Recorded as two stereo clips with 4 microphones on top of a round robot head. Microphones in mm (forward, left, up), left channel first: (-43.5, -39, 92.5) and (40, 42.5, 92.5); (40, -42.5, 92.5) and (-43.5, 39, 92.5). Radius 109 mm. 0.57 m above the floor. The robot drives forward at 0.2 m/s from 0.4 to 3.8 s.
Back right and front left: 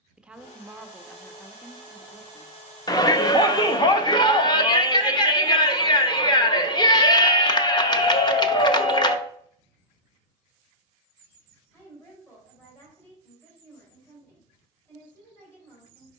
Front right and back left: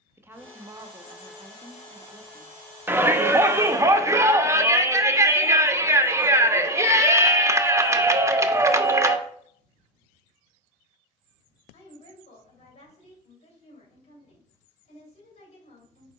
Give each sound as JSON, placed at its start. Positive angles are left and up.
{"t": 0.2, "sound": "a woman speaking", "azimuth_deg": 110, "distance_m": 0.7}
{"t": 2.9, "sound": "a shout", "azimuth_deg": -165, "distance_m": 0.8}
{"t": 11.7, "sound": "a woman speaking", "azimuth_deg": -65, "distance_m": 3.0}